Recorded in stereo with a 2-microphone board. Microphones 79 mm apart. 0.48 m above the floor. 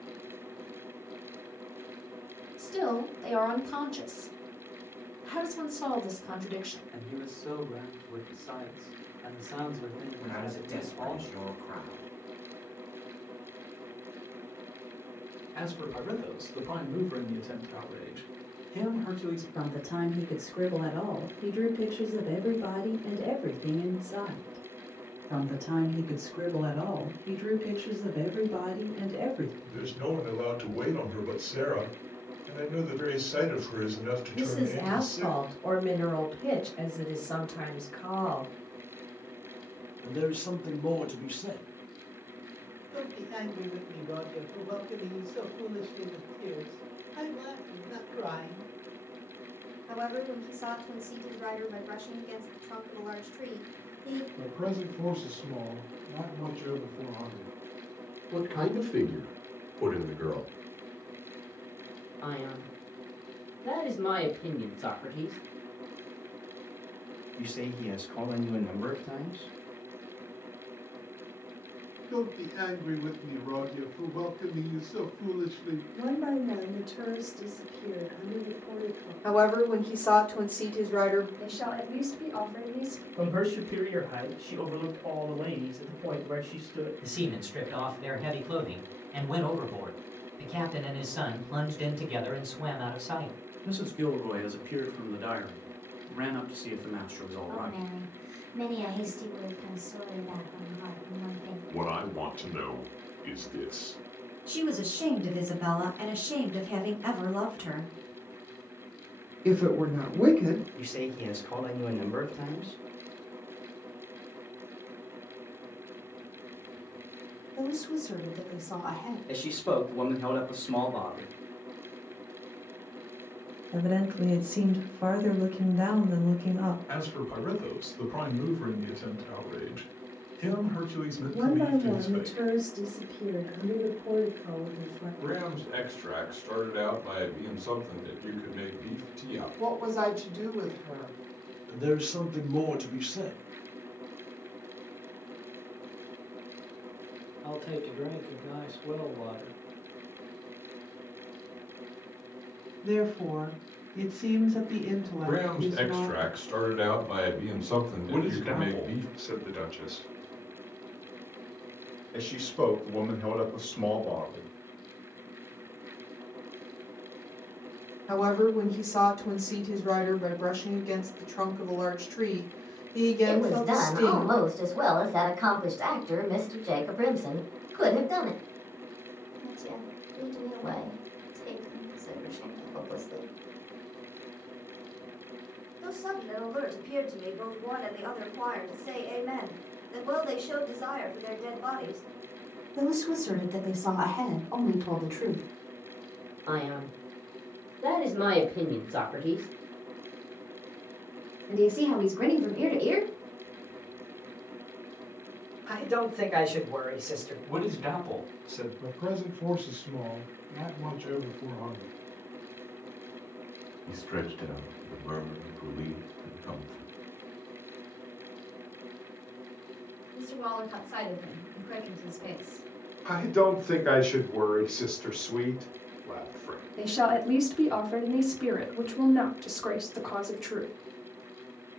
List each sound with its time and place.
2.6 s a woman speaking: 10° left (ahead or behind), 1.1 m
6.9 s a man speaking: 20° left (ahead or behind), 1.2 m
10.2 s a man speaking: 40° left (ahead or behind), 1.7 m
15.6 s a man speaking: 30° left (ahead or behind), 1.6 m
19.5 s a woman speaking: 40° left (ahead or behind), 1.5 m
25.3 s a woman speaking: 35° right (ahead or behind), 1.3 m
29.6 s a man speaking: 15° right (ahead or behind), 1.5 m
34.4 s a woman speaking: 10° left (ahead or behind), 0.9 m
40.0 s a man speaking: 20° left (ahead or behind), 0.7 m
42.9 s a man speaking: 10° left (ahead or behind), 1.4 m
49.9 s a woman speaking: 25° right (ahead or behind), 0.8 m
54.4 s a man speaking: 15° right (ahead or behind), 0.7 m
58.3 s a man speaking: 5° right (ahead or behind), 1.0 m
62.2 s a man speaking: 40° left (ahead or behind), 1.1 m
67.4 s a man speaking: 20° left (ahead or behind), 0.7 m
72.1 s a man speaking: 55° left (ahead or behind), 1.2 m
75.9 s a woman speaking: centre (ahead or behind), 1.1 m
79.2 s a woman speaking: 20° left (ahead or behind), 1.0 m
81.4 s a woman speaking: 5° right (ahead or behind), 1.3 m
83.2 s a man speaking: 50° right (ahead or behind), 1.3 m
87.0 s a man speaking: 20° right (ahead or behind), 1.7 m
93.7 s a man speaking: 25° right (ahead or behind), 0.8 m
97.5 s a woman speaking: 30° right (ahead or behind), 1.3 m
101.7 s a man speaking: 20° left (ahead or behind), 0.7 m
104.5 s a woman speaking: 20° right (ahead or behind), 0.8 m
109.5 s a woman speaking: 20° right (ahead or behind), 0.7 m
110.8 s a man speaking: 25° left (ahead or behind), 1.0 m
117.6 s a woman speaking: 40° left (ahead or behind), 1.0 m
119.3 s a man speaking: 20° left (ahead or behind), 1.2 m
123.7 s a woman speaking: 25° right (ahead or behind), 0.8 m
126.9 s a man speaking: 30° left (ahead or behind), 1.1 m
131.3 s a woman speaking: 40° right (ahead or behind), 0.9 m
135.2 s a man speaking: 40° right (ahead or behind), 1.7 m
139.6 s a woman speaking: 30° right (ahead or behind), 1.5 m
141.7 s a man speaking: 10° right (ahead or behind), 0.9 m
147.4 s a man speaking: 25° left (ahead or behind), 0.9 m
152.8 s a woman speaking: centre (ahead or behind), 0.8 m
155.2 s a man speaking: 5° right (ahead or behind), 1.1 m
158.1 s a man speaking: centre (ahead or behind), 0.9 m
162.1 s a man speaking: centre (ahead or behind), 1.2 m
168.1 s a woman speaking: 40° left (ahead or behind), 1.1 m
173.2 s a woman speaking: 35° right (ahead or behind), 1.4 m
179.4 s a woman speaking: 40° left (ahead or behind), 1.5 m
185.8 s a woman speaking: 10° right (ahead or behind), 1.0 m
192.8 s a woman speaking: 35° right (ahead or behind), 0.9 m
196.5 s a man speaking: 25° right (ahead or behind), 0.8 m
201.5 s a woman speaking: 25° right (ahead or behind), 0.7 m
205.7 s a man speaking: 15° right (ahead or behind), 1.2 m
207.5 s a man speaking: 20° right (ahead or behind), 1.7 m
208.8 s a man speaking: 20° right (ahead or behind), 0.7 m
213.9 s a man speaking: 30° left (ahead or behind), 1.5 m
220.1 s a woman speaking: 30° left (ahead or behind), 1.5 m
223.1 s a man speaking: 10° left (ahead or behind), 0.9 m
226.8 s a woman speaking: 5° right (ahead or behind), 0.7 m